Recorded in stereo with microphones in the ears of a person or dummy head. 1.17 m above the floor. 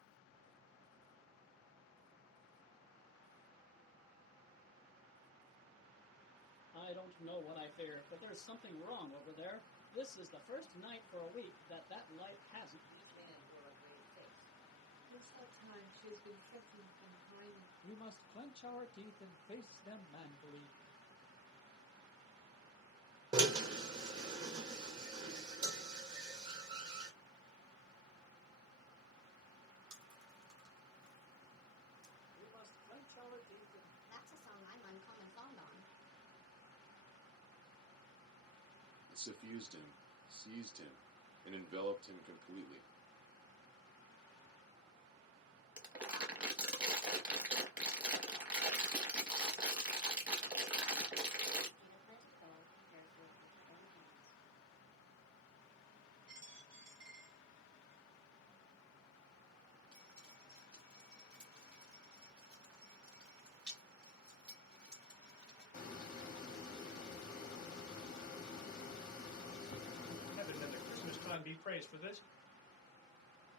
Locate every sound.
6.7 s a man speaking: 45° left (ahead or behind), 0.7 m
12.9 s a man speaking: 15° right (ahead or behind), 1.8 m
15.1 s a woman speaking: 65° right (ahead or behind), 1.5 m
17.8 s a man speaking: 30° left (ahead or behind), 0.6 m
23.3 s a drill: 25° right (ahead or behind), 0.6 m
29.9 s chewing: 60° right (ahead or behind), 1.6 m
32.4 s a man speaking: 10° left (ahead or behind), 1.0 m
34.1 s a woman speaking: 50° left (ahead or behind), 1.0 m
39.1 s a man speaking: 30° right (ahead or behind), 0.5 m
45.8 s crumpling: 10° right (ahead or behind), 0.8 m
51.8 s a woman speaking: 65° left (ahead or behind), 1.3 m
56.3 s a dropped coin: 55° right (ahead or behind), 1.2 m
59.9 s dripping: 5° right (ahead or behind), 1.5 m
65.7 s a hiss: 55° left (ahead or behind), 1.3 m
70.4 s a man speaking: 50° left (ahead or behind), 1.0 m